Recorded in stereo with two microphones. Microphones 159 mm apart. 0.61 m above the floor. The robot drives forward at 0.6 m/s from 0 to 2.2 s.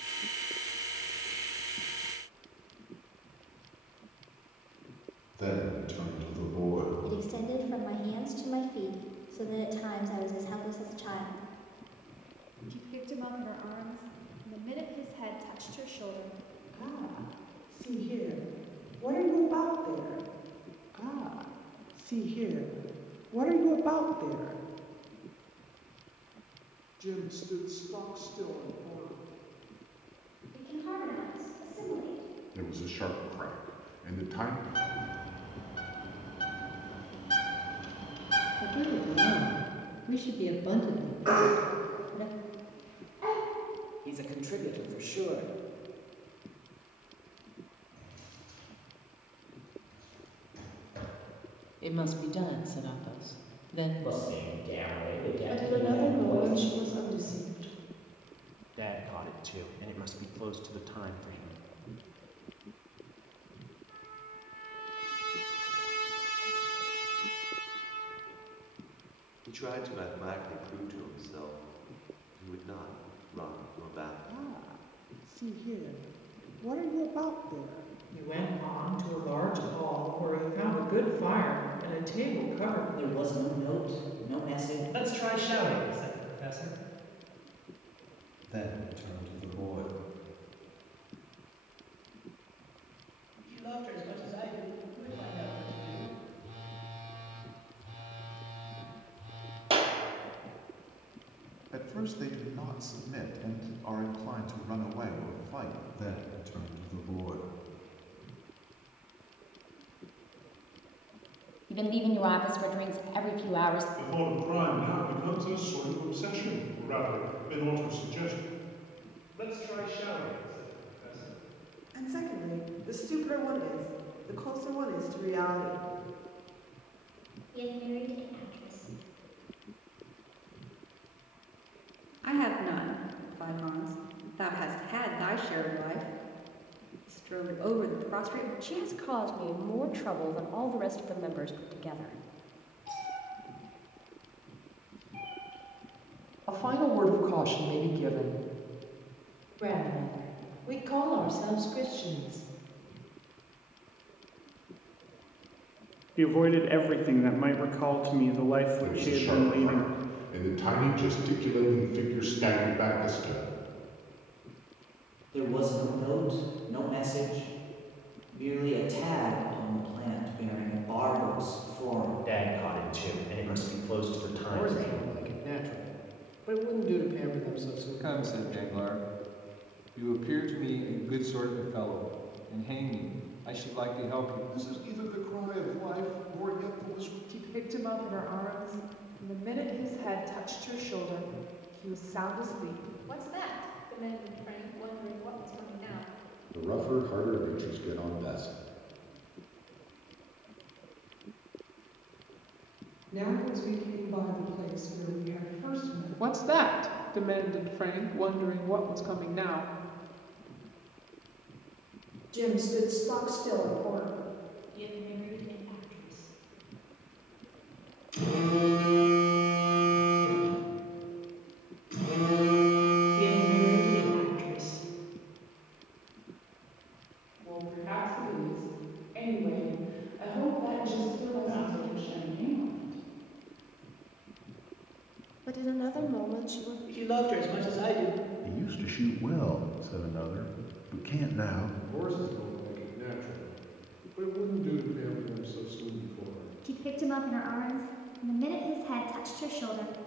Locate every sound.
5.3 s a man speaking: 50° right (ahead or behind), 2.5 m
7.0 s a woman speaking: 25° left (ahead or behind), 1.2 m
12.7 s a woman speaking: 50° right (ahead or behind), 0.8 m
16.7 s a woman speaking: 5° left (ahead or behind), 2 m
20.9 s a woman speaking: 10° right (ahead or behind), 0.8 m
27.0 s a woman speaking: 25° right (ahead or behind), 1.4 m
30.5 s a woman speaking: 10° right (ahead or behind), 2.5 m
32.5 s a man speaking: 5° left (ahead or behind), 0.8 m
34.6 s a bird: 30° left (ahead or behind), 1.1 m
38.6 s a woman speaking: 40° left (ahead or behind), 1.4 m
41.2 s a baby crying: 30° right (ahead or behind), 3.5 m
44.0 s a man speaking: 55° right (ahead or behind), 1.2 m
48.0 s a drawer: 70° right (ahead or behind), 3 m
51.8 s a woman speaking: 35° left (ahead or behind), 0.8 m
54.0 s a man speaking: 25° left (ahead or behind), 2 m
55.5 s a woman speaking: 10° right (ahead or behind), 1.8 m
58.8 s a man speaking: 25° right (ahead or behind), 0.6 m
63.9 s a trumpet: 85° right, 3 m
69.5 s a man speaking: 5° right (ahead or behind), 1.3 m
74.2 s a woman speaking: 20° right (ahead or behind), 0.6 m
78.1 s a woman speaking: 55° left (ahead or behind), 1.8 m
83.0 s a man speaking: 45° left (ahead or behind), 2 m
84.9 s a man speaking: 60° right (ahead or behind), 3 m
88.5 s a man speaking: 60° right (ahead or behind), 2.5 m
93.4 s a man speaking: 20° right (ahead or behind), 3.5 m
95.0 s a phone buzzing: 50° right (ahead or behind), 1.1 m
99.7 s a clap: 35° right (ahead or behind), 0.7 m
101.7 s a man speaking: 20° right (ahead or behind), 1.0 m
105.9 s a man speaking: 20° left (ahead or behind), 1.1 m
111.7 s a woman speaking: 30° left (ahead or behind), 0.6 m
114.0 s a man speaking: 60° right (ahead or behind), 2 m
119.3 s a man speaking: 5° left (ahead or behind), 2 m
121.9 s a woman speaking: 20° right (ahead or behind), 1.5 m
127.5 s a woman speaking: 70° right (ahead or behind), 3 m
132.2 s a woman speaking: 40° right (ahead or behind), 1.0 m
138.6 s a woman speaking: 5° left (ahead or behind), 0.6 m
142.9 s a cat meowing: 60° right (ahead or behind), 2 m
146.5 s a woman speaking: 20° right (ahead or behind), 1.1 m
149.6 s a woman speaking: 65° right (ahead or behind), 1.8 m
156.2 s a man speaking: 15° left (ahead or behind), 0.5 m
158.8 s a man speaking: 45° right (ahead or behind), 1.8 m
165.3 s a man speaking: 40° right (ahead or behind), 1.4 m
172.2 s a man speaking: 10° left (ahead or behind), 2 m
174.4 s a man speaking: 5° left (ahead or behind), 1.2 m
178.0 s a man speaking: 25° right (ahead or behind), 1.1 m
184.5 s a man speaking: 40° right (ahead or behind), 1.6 m
187.3 s a woman speaking: 20° right (ahead or behind), 1.3 m
193.1 s a woman speaking: 15° left (ahead or behind), 2 m
196.5 s a man speaking: 35° right (ahead or behind), 1.2 m
203.1 s a woman speaking: 55° right (ahead or behind), 2.5 m
206.2 s a woman speaking: 20° right (ahead or behind), 0.7 m
212.3 s a woman speaking: 30° right (ahead or behind), 2.5 m
214.7 s a woman speaking: 35° left (ahead or behind), 2 m
218.1 s a phone buzzing: 55° left (ahead or behind), 1.4 m
223.2 s a woman speaking: 60° right (ahead or behind), 1.8 m
227.4 s a woman speaking: 10° right (ahead or behind), 3.5 m
230.8 s a woman speaking: 40° right (ahead or behind), 3.5 m
235.5 s a woman speaking: 15° left (ahead or behind), 0.7 m
236.9 s a man speaking: 5° left (ahead or behind), 1.9 m
238.4 s a man speaking: 15° left (ahead or behind), 0.6 m
241.8 s a man speaking: 15° right (ahead or behind), 1.9 m
246.6 s a woman speaking: centre (ahead or behind), 1.1 m